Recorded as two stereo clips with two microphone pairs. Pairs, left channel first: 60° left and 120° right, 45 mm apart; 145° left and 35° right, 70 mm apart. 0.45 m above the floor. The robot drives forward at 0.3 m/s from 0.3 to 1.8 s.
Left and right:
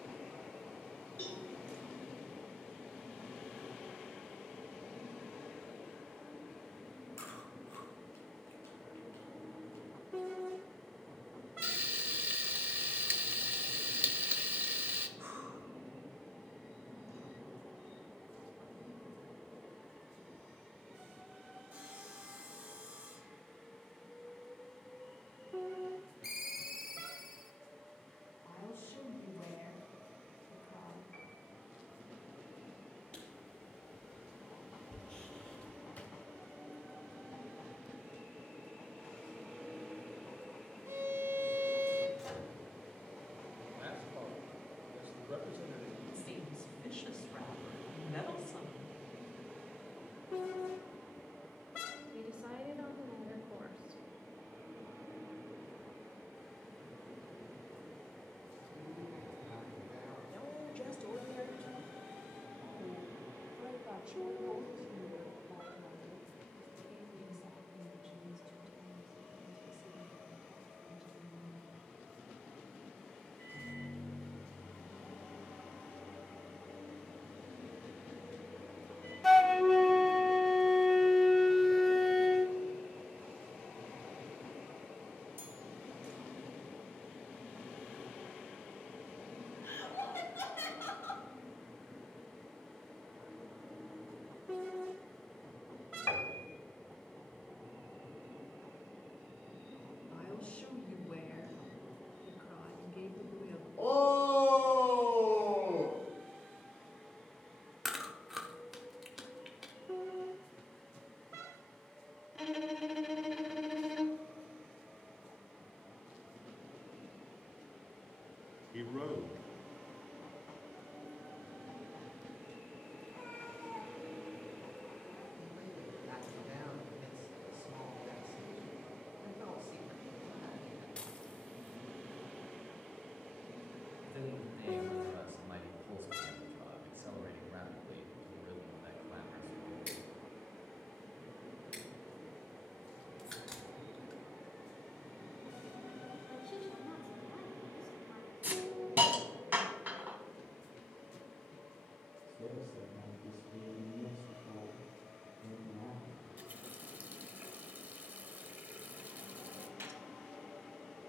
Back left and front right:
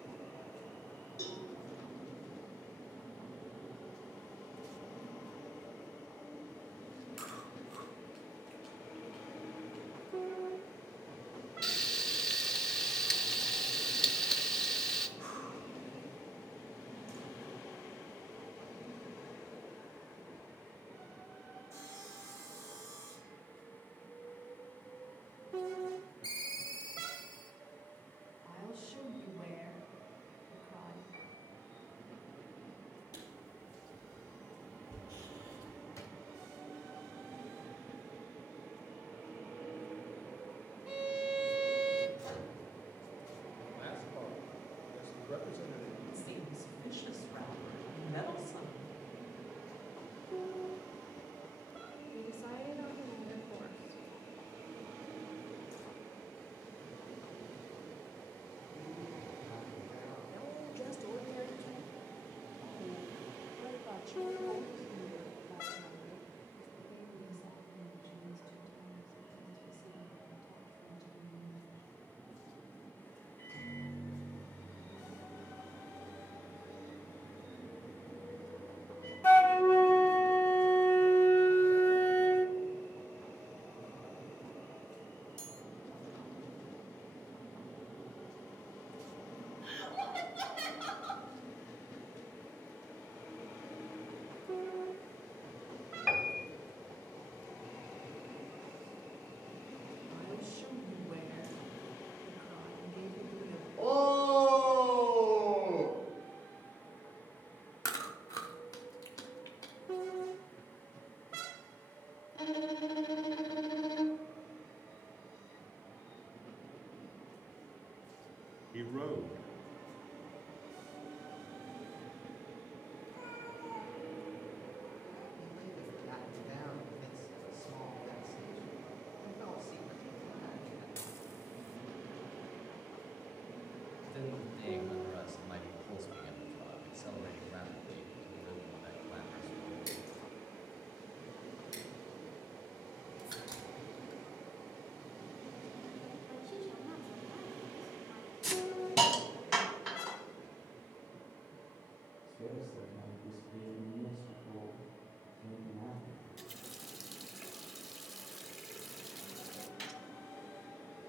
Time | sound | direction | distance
1.2 | a cowbell | 105° left | 3 m
7.2 | chewing | 60° left | 4 m
11.6 | frying | 135° right | 0.8 m
15.2 | breathing | 145° right | 1.8 m
21.7 | sawing | 175° right | 2.5 m
26.2 | a ringtone | 160° left | 1.9 m
28.4 | a woman speaking | 70° left | 3.5 m
31.1 | a piano | 115° left | 3.5 m
33.1 | writing | 125° left | 4.5 m
36.0 | a drawer | 105° left | 1.4 m
40.9 | a violin | 110° right | 0.9 m
42.2 | a microwave | 150° left | 3 m
43.7 | a man speaking | 160° right | 1.7 m
46.1 | a woman speaking | 120° left | 2 m
52.1 | a woman speaking | 175° right | 1.5 m
58.7 | a man speaking | 90° left | 3.5 m
60.3 | a woman speaking | 110° left | 1.2 m
62.6 | a woman speaking | 105° right | 0.8 m
66.8 | a woman speaking | 160° left | 3 m
73.4 | a microwave | 90° left | 3.5 m
79.2 | a flute | 135° left | 0.6 m
85.4 | a chime | 145° right | 2.5 m
89.6 | laughter | 70° left | 2.5 m
96.1 | a piano | 60° left | 1.4 m
100.1 | a woman speaking | 40° left | 1.0 m
103.8 | a shout | 80° left | 1.8 m
107.8 | chewing | 155° left | 1.2 m
112.3 | a violin | 155° left | 0.7 m
118.7 | a man speaking | 60° right | 0.8 m
123.0 | a cat meowing | 110° left | 2.5 m
125.4 | a man speaking | 170° right | 1.8 m
131.0 | dishes clattering | 110° left | 0.8 m
134.0 | a man speaking | 135° right | 1.7 m
139.9 | scissors | 115° left | 3.5 m
143.2 | a crack | 135° left | 1.7 m
146.3 | a woman speaking | 30° left | 0.9 m
148.4 | a hiss | 125° right | 1.4 m
152.3 | a man speaking | 55° left | 3 m
156.2 | a running tap | 120° right | 0.6 m
159.8 | a gunshot | 130° right | 1.2 m